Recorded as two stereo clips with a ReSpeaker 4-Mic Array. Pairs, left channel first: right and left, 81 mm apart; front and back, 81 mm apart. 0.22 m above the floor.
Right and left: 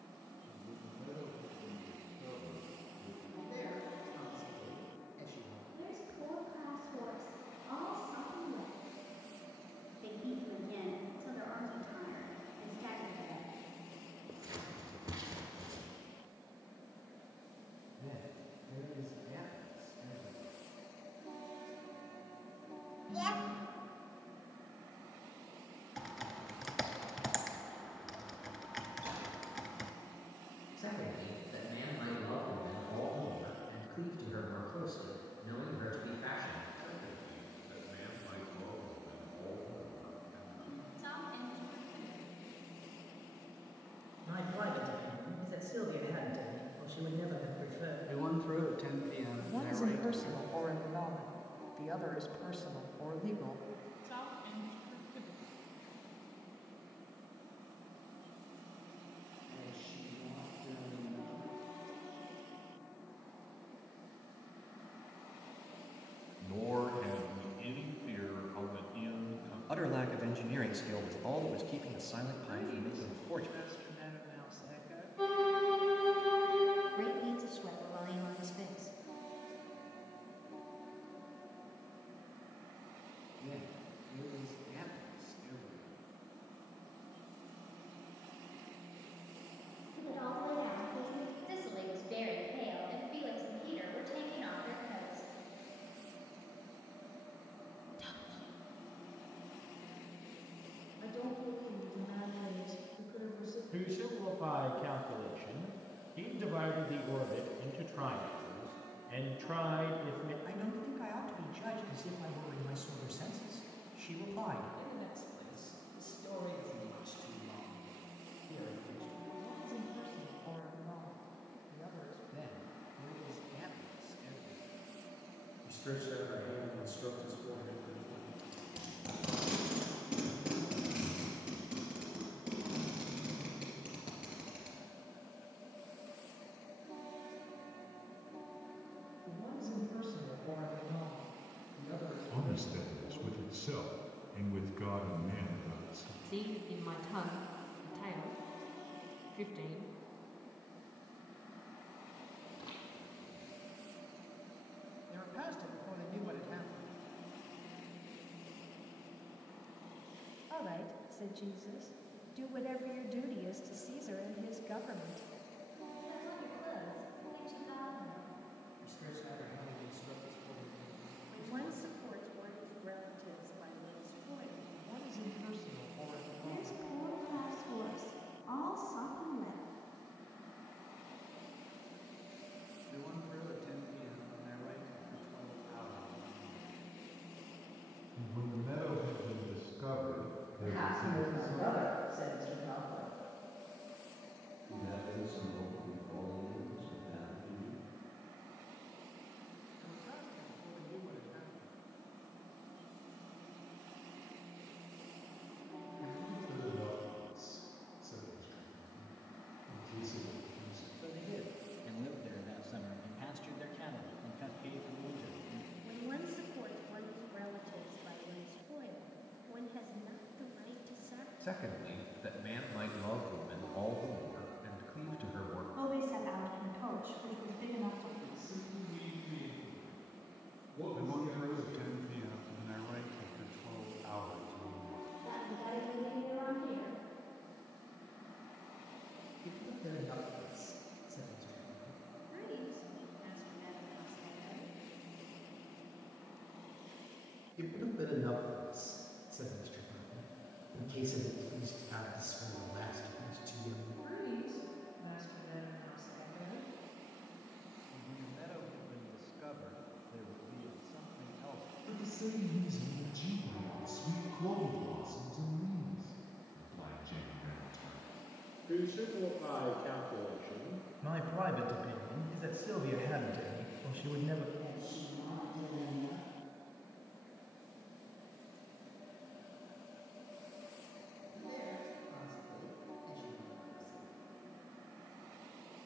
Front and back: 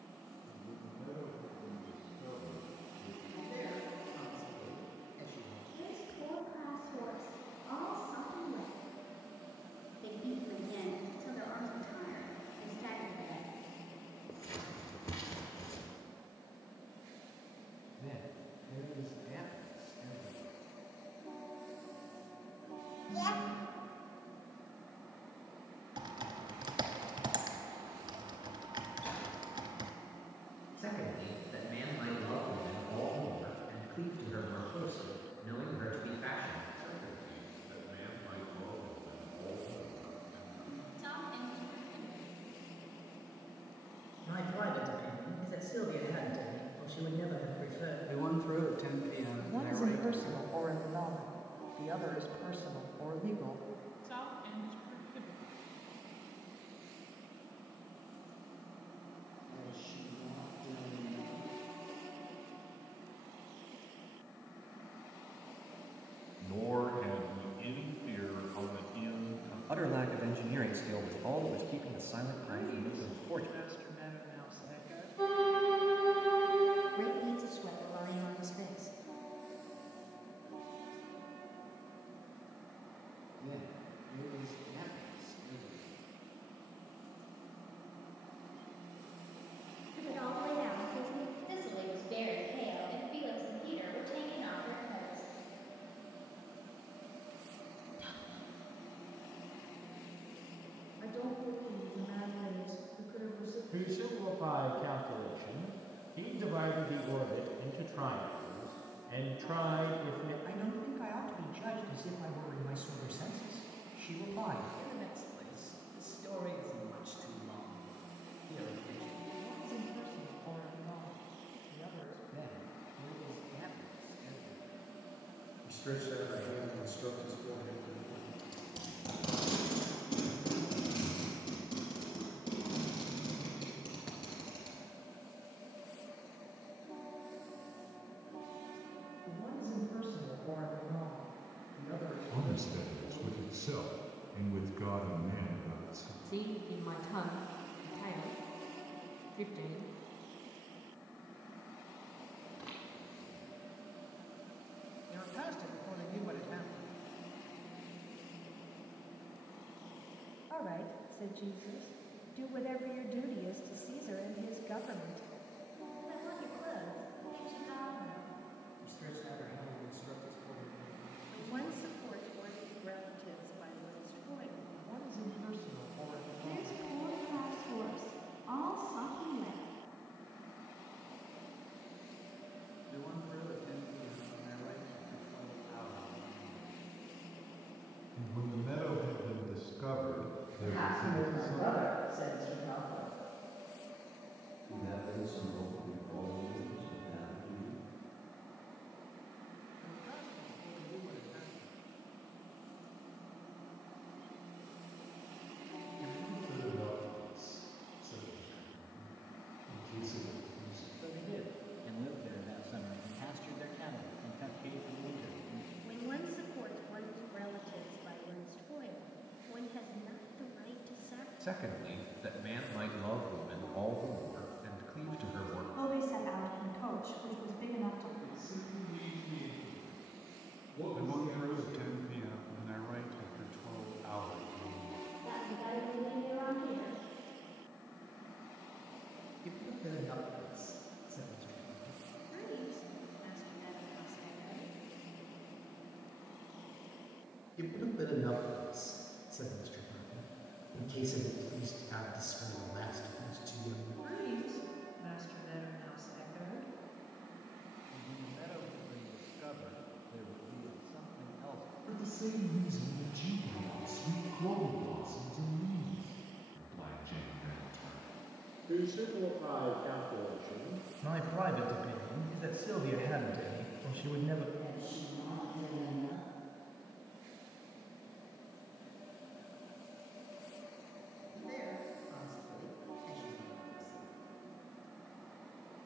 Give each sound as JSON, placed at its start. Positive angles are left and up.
{"t": 0.5, "sound": "a man speaking", "azimuth_deg": 45, "distance_m": 3.5}
{"t": 3.2, "sound": "a man speaking", "azimuth_deg": -50, "distance_m": 2.5}
{"t": 5.7, "sound": "a woman speaking", "azimuth_deg": 45, "distance_m": 3.5}
{"t": 10.0, "sound": "a woman speaking", "azimuth_deg": 25, "distance_m": 2.5}
{"t": 14.3, "sound": "scissors", "azimuth_deg": 45, "distance_m": 1.6}
{"t": 18.0, "sound": "a man speaking", "azimuth_deg": 85, "distance_m": 1.7}
{"t": 23.1, "sound": "a child speaking", "azimuth_deg": 15, "distance_m": 0.9}
{"t": 26.0, "sound": "typing on a keyboard", "azimuth_deg": 180, "distance_m": 0.7}
{"t": 29.0, "sound": "a gunshot", "azimuth_deg": 45, "distance_m": 0.9}
{"t": 30.8, "sound": "a man speaking", "azimuth_deg": -60, "distance_m": 3.5}
{"t": 36.8, "sound": "a man speaking", "azimuth_deg": -125, "distance_m": 2.5}
{"t": 41.0, "sound": "a woman speaking", "azimuth_deg": -115, "distance_m": 1.8}
{"t": 44.2, "sound": "a man speaking", "azimuth_deg": 35, "distance_m": 2.5}
{"t": 48.1, "sound": "a man speaking", "azimuth_deg": -30, "distance_m": 1.3}
{"t": 49.4, "sound": "a woman speaking", "azimuth_deg": -165, "distance_m": 1.0}
{"t": 54.0, "sound": "a woman speaking", "azimuth_deg": -65, "distance_m": 1.2}
{"t": 59.5, "sound": "a man speaking", "azimuth_deg": -15, "distance_m": 3.0}
{"t": 66.4, "sound": "a man speaking", "azimuth_deg": -20, "distance_m": 1.2}
{"t": 69.7, "sound": "a man speaking", "azimuth_deg": 180, "distance_m": 1.1}
{"t": 72.5, "sound": "a woman speaking", "azimuth_deg": 145, "distance_m": 1.0}
{"t": 75.2, "sound": "a violin", "azimuth_deg": -10, "distance_m": 2.5}
{"t": 77.0, "sound": "a woman speaking", "azimuth_deg": -15, "distance_m": 1.7}
{"t": 83.4, "sound": "a man speaking", "azimuth_deg": 180, "distance_m": 1.8}
{"t": 90.0, "sound": "a woman speaking", "azimuth_deg": -85, "distance_m": 2.5}
{"t": 91.5, "sound": "a woman speaking", "azimuth_deg": 0, "distance_m": 4.0}
{"t": 98.0, "sound": "whispering", "azimuth_deg": 180, "distance_m": 1.3}
{"t": 101.0, "sound": "a woman speaking", "azimuth_deg": -60, "distance_m": 2.5}
{"t": 103.7, "sound": "a man speaking", "azimuth_deg": 150, "distance_m": 1.4}
{"t": 110.5, "sound": "a man speaking", "azimuth_deg": 150, "distance_m": 1.5}
{"t": 114.8, "sound": "a man speaking", "azimuth_deg": -100, "distance_m": 2.5}
{"t": 119.3, "sound": "a woman speaking", "azimuth_deg": -35, "distance_m": 1.1}
{"t": 122.3, "sound": "a man speaking", "azimuth_deg": 165, "distance_m": 1.2}
{"t": 125.7, "sound": "a man speaking", "azimuth_deg": -40, "distance_m": 3.0}
{"t": 128.4, "sound": "tape being pulled", "azimuth_deg": 15, "distance_m": 2.5}
{"t": 134.1, "sound": "a thud", "azimuth_deg": -80, "distance_m": 1.0}
{"t": 139.3, "sound": "a woman speaking", "azimuth_deg": -65, "distance_m": 3.0}
{"t": 142.3, "sound": "a man speaking", "azimuth_deg": 165, "distance_m": 1.3}
{"t": 146.2, "sound": "a woman speaking", "azimuth_deg": -10, "distance_m": 1.6}
{"t": 152.5, "sound": "footsteps", "azimuth_deg": -75, "distance_m": 4.0}
{"t": 155.1, "sound": "a man speaking", "azimuth_deg": 55, "distance_m": 1.0}
{"t": 160.5, "sound": "a woman speaking", "azimuth_deg": 0, "distance_m": 1.0}
{"t": 166.0, "sound": "a woman speaking", "azimuth_deg": -110, "distance_m": 2.5}
{"t": 168.8, "sound": "a man speaking", "azimuth_deg": -50, "distance_m": 2.0}
{"t": 171.3, "sound": "a woman speaking", "azimuth_deg": 55, "distance_m": 1.2}
{"t": 174.7, "sound": "a woman speaking", "azimuth_deg": 180, "distance_m": 1.1}
{"t": 176.4, "sound": "a woman speaking", "azimuth_deg": -115, "distance_m": 1.8}
{"t": 182.9, "sound": "a man speaking", "azimuth_deg": 5, "distance_m": 1.1}
{"t": 188.2, "sound": "a man speaking", "azimuth_deg": 70, "distance_m": 1.7}
{"t": 190.6, "sound": "a woman speaking", "azimuth_deg": -15, "distance_m": 4.5}
{"t": 194.7, "sound": "a man speaking", "azimuth_deg": -40, "distance_m": 3.5}
{"t": 199.8, "sound": "a man speaking", "azimuth_deg": -65, "distance_m": 1.6}
{"t": 206.0, "sound": "a man speaking", "azimuth_deg": -45, "distance_m": 3.5}
{"t": 211.0, "sound": "a man speaking", "azimuth_deg": -160, "distance_m": 1.0}
{"t": 215.8, "sound": "a woman speaking", "azimuth_deg": 55, "distance_m": 1.1}
{"t": 221.4, "sound": "a man speaking", "azimuth_deg": -115, "distance_m": 1.0}
{"t": 225.8, "sound": "a woman speaking", "azimuth_deg": 40, "distance_m": 1.8}
{"t": 228.2, "sound": "a man speaking", "azimuth_deg": -5, "distance_m": 3.0}
{"t": 230.9, "sound": "a man speaking", "azimuth_deg": 125, "distance_m": 1.1}
{"t": 235.2, "sound": "a woman speaking", "azimuth_deg": -50, "distance_m": 4.0}
{"t": 239.4, "sound": "a man speaking", "azimuth_deg": -70, "distance_m": 2.0}
{"t": 242.3, "sound": "a woman speaking", "azimuth_deg": 35, "distance_m": 1.7}
{"t": 247.6, "sound": "a man speaking", "azimuth_deg": 30, "distance_m": 2.5}
{"t": 254.0, "sound": "a woman speaking", "azimuth_deg": -85, "distance_m": 2.5}
{"t": 257.9, "sound": "a man speaking", "azimuth_deg": -175, "distance_m": 1.0}
{"t": 261.9, "sound": "a man speaking", "azimuth_deg": -55, "distance_m": 2.5}
{"t": 268.7, "sound": "a man speaking", "azimuth_deg": -150, "distance_m": 1.7}
{"t": 271.0, "sound": "a man speaking", "azimuth_deg": 135, "distance_m": 1.4}
{"t": 274.6, "sound": "a man speaking", "azimuth_deg": -70, "distance_m": 3.0}
{"t": 281.2, "sound": "a man speaking", "azimuth_deg": -90, "distance_m": 3.5}